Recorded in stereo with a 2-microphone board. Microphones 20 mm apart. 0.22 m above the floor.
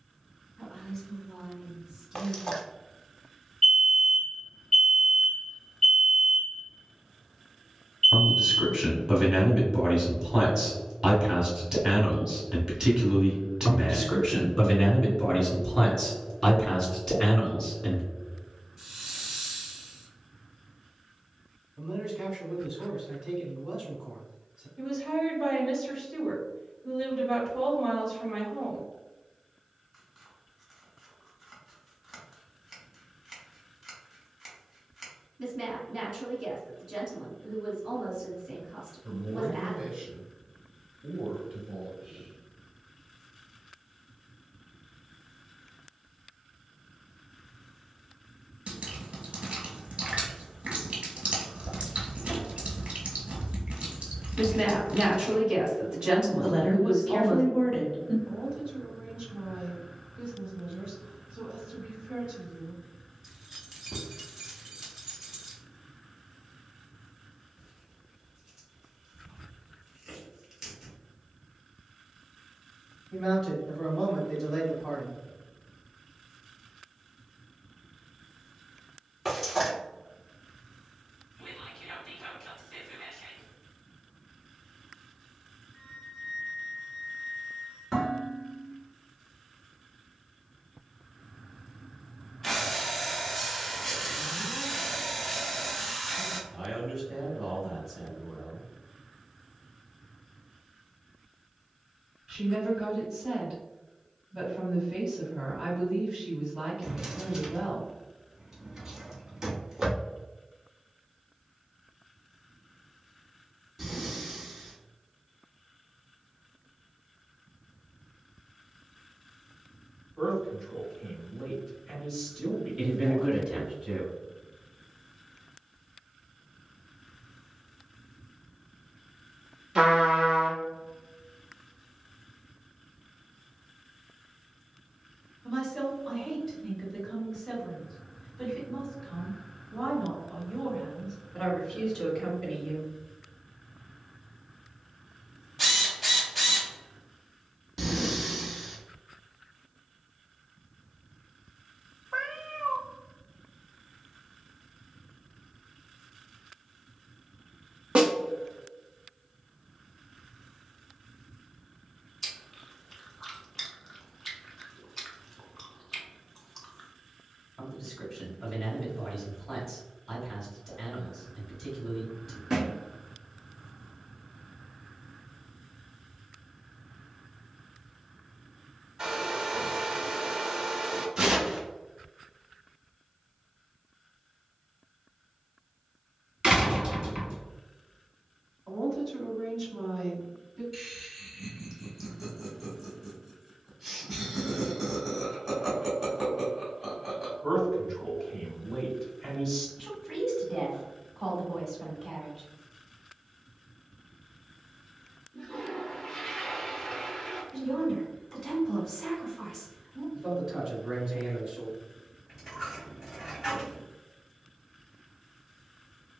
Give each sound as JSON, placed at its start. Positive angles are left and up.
{"t": 0.6, "sound": "a woman speaking", "side_deg": 35, "distance_m": 1.2}
{"t": 2.1, "sound": "frying", "side_deg": 30, "distance_m": 0.6}
{"t": 3.6, "sound": "a fire alarm", "side_deg": 5, "distance_m": 1.9}
{"t": 8.1, "sound": "a man speaking", "side_deg": -30, "distance_m": 1.3}
{"t": 13.6, "sound": "a man speaking", "side_deg": 30, "distance_m": 2.0}
{"t": 18.8, "sound": "a hiss", "side_deg": -15, "distance_m": 1.2}
{"t": 21.8, "sound": "a man speaking", "side_deg": -35, "distance_m": 1.4}
{"t": 24.8, "sound": "a woman speaking", "side_deg": 20, "distance_m": 1.3}
{"t": 29.9, "sound": "scissors", "side_deg": 0, "distance_m": 1.0}
{"t": 35.4, "sound": "a woman speaking", "side_deg": -35, "distance_m": 1.4}
{"t": 39.0, "sound": "a man speaking", "side_deg": -50, "distance_m": 1.4}
{"t": 42.0, "sound": "whispering", "side_deg": -20, "distance_m": 1.4}
{"t": 48.7, "sound": "dripping", "side_deg": -80, "distance_m": 1.1}
{"t": 54.4, "sound": "a woman speaking", "side_deg": -40, "distance_m": 1.2}
{"t": 56.4, "sound": "a woman speaking", "side_deg": 15, "distance_m": 1.0}
{"t": 58.3, "sound": "a woman speaking", "side_deg": -45, "distance_m": 1.3}
{"t": 63.2, "sound": "keys jangling", "side_deg": -15, "distance_m": 0.8}
{"t": 67.6, "sound": "tearing paper", "side_deg": -20, "distance_m": 1.5}
{"t": 73.1, "sound": "a man speaking", "side_deg": 5, "distance_m": 1.6}
{"t": 79.2, "sound": "frying", "side_deg": 5, "distance_m": 1.7}
{"t": 81.4, "sound": "whispering", "side_deg": 30, "distance_m": 1.6}
{"t": 85.7, "sound": "a flute", "side_deg": 45, "distance_m": 1.3}
{"t": 87.9, "sound": "dishes clattering", "side_deg": 10, "distance_m": 1.7}
{"t": 92.4, "sound": "breathing", "side_deg": 15, "distance_m": 0.7}
{"t": 96.5, "sound": "a man speaking", "side_deg": 5, "distance_m": 1.6}
{"t": 102.3, "sound": "a woman speaking", "side_deg": -25, "distance_m": 1.7}
{"t": 106.8, "sound": "a drawer", "side_deg": -20, "distance_m": 1.0}
{"t": 113.8, "sound": "breathing", "side_deg": 0, "distance_m": 1.4}
{"t": 120.2, "sound": "a man speaking", "side_deg": 15, "distance_m": 1.8}
{"t": 122.8, "sound": "a man speaking", "side_deg": -25, "distance_m": 1.2}
{"t": 129.8, "sound": "a trumpet", "side_deg": -20, "distance_m": 0.8}
{"t": 135.4, "sound": "a woman speaking", "side_deg": 15, "distance_m": 1.9}
{"t": 141.3, "sound": "a woman speaking", "side_deg": 30, "distance_m": 1.9}
{"t": 145.6, "sound": "a drill", "side_deg": 5, "distance_m": 0.6}
{"t": 147.8, "sound": "breathing", "side_deg": 5, "distance_m": 0.6}
{"t": 152.1, "sound": "a cat meowing", "side_deg": -15, "distance_m": 0.5}
{"t": 157.9, "sound": "a snare drum", "side_deg": -60, "distance_m": 0.8}
{"t": 162.2, "sound": "chewing", "side_deg": 15, "distance_m": 0.7}
{"t": 167.6, "sound": "a man speaking", "side_deg": 5, "distance_m": 1.6}
{"t": 172.5, "sound": "a thud", "side_deg": -15, "distance_m": 1.1}
{"t": 179.0, "sound": "a hair dryer", "side_deg": -35, "distance_m": 0.6}
{"t": 181.2, "sound": "tearing paper", "side_deg": -35, "distance_m": 0.7}
{"t": 186.4, "sound": "a door slam", "side_deg": -50, "distance_m": 1.2}
{"t": 188.7, "sound": "a woman speaking", "side_deg": 0, "distance_m": 1.7}
{"t": 190.7, "sound": "laughter", "side_deg": -15, "distance_m": 1.2}
{"t": 197.4, "sound": "a man speaking", "side_deg": 5, "distance_m": 1.5}
{"t": 199.8, "sound": "a woman speaking", "side_deg": 0, "distance_m": 1.2}
{"t": 205.3, "sound": "a toilet flushing", "side_deg": 30, "distance_m": 0.8}
{"t": 207.5, "sound": "a woman speaking", "side_deg": 20, "distance_m": 1.4}
{"t": 210.1, "sound": "a man speaking", "side_deg": -35, "distance_m": 1.2}
{"t": 212.3, "sound": "a dropped coin", "side_deg": 0, "distance_m": 1.9}